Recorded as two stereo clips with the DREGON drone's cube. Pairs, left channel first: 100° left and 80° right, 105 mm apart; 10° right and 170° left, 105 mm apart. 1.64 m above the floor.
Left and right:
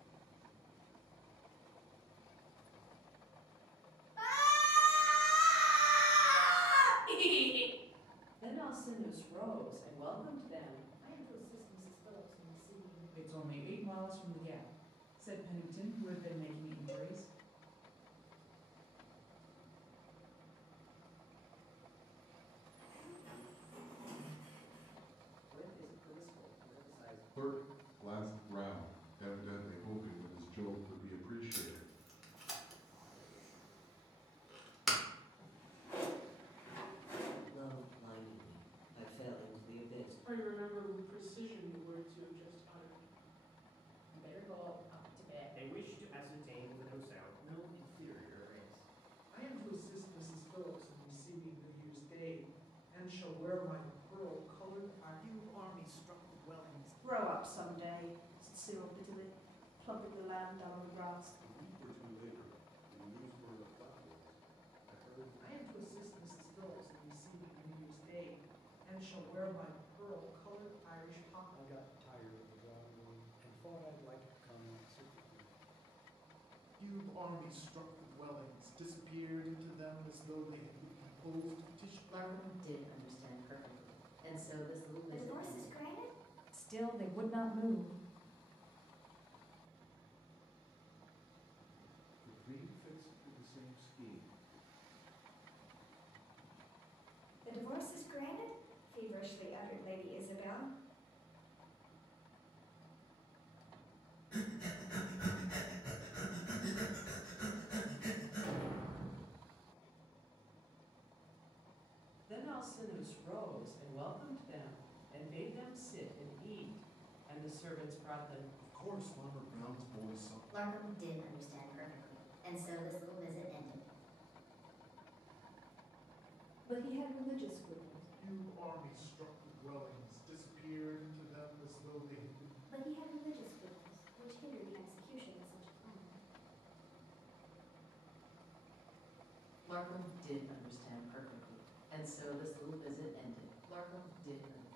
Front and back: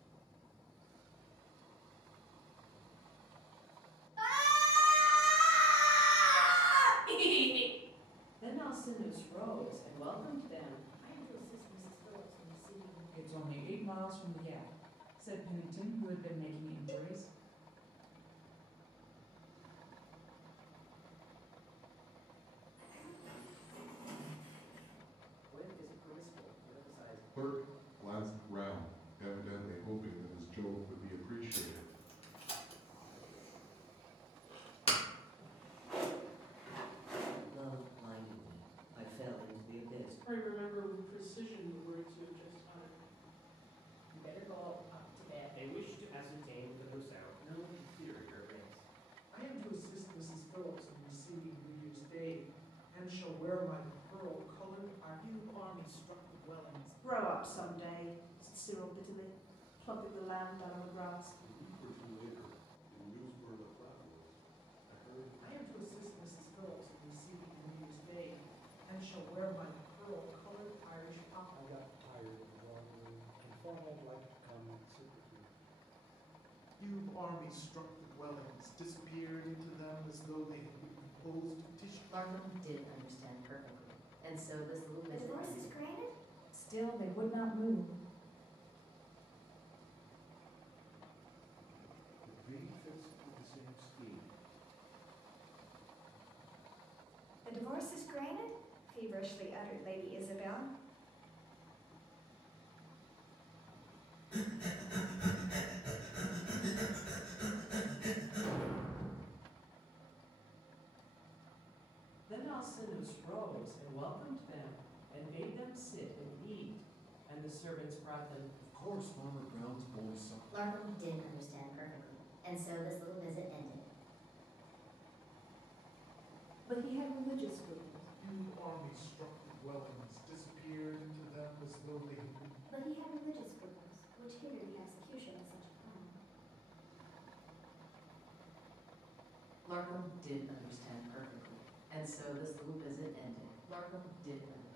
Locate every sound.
4.2 s a shout: 155° left, 0.7 m; by 7.0 s 15° right, 1.0 m
7.1 s a giggle: 75° right, 1.8 m
8.4 s a woman speaking: 55° right, 0.9 m
11.0 s a woman speaking: 45° right, 0.9 m
13.1 s a woman speaking: 15° right, 1.0 m
16.9 s a cowbell: 35° left, 0.6 m
22.8 s a sliding door: 55° right, 1.4 m
25.5 s a man speaking: 40° left, 1.4 m
27.4 s a man speaking: 65° left, 1.3 m
31.5 s tape being pulled: 10° left, 0.7 m
35.4 s a drawer: 70° left, 0.8 m
37.5 s a man speaking: 105° left, 0.7 m
40.2 s a woman speaking: 50° right, 1.1 m
44.1 s a woman speaking: straight ahead, 1.1 m
45.5 s a man speaking: 10° right, 1.1 m
47.4 s a man speaking: 70° right, 0.6 m
49.3 s a woman speaking: 25° left, 1.4 m
55.2 s a man speaking: 10° left, 0.5 m
57.0 s a woman speaking: 40° right, 0.6 m
61.4 s a man speaking: 30° right, 0.6 m
65.4 s a woman speaking: 20° left, 1.5 m
71.5 s a man speaking: 175° right, 0.5 m
76.8 s a man speaking: 60° right, 0.5 m
82.1 s a woman speaking: 130° right, 0.9 m
85.1 s a woman speaking: 60° left, 1.0 m
86.5 s a woman speaking: 15° left, 0.5 m
92.2 s a man speaking: 45° left, 1.5 m
97.5 s a woman speaking: 75° left, 0.7 m
104.3 s breathing: 40° left, 1.3 m
108.4 s an explosion: 110° right, 1.5 m
112.3 s a woman speaking: 10° left, 1.2 m
118.6 s a man speaking: 15° left, 0.7 m
120.5 s a woman speaking: 140° right, 0.9 m
126.7 s a woman speaking: 100° left, 0.9 m
128.2 s a man speaking: 25° right, 0.9 m
132.7 s a woman speaking: 25° left, 1.4 m
139.7 s a woman speaking: 105° left, 1.0 m
143.7 s a woman speaking: 120° left, 0.6 m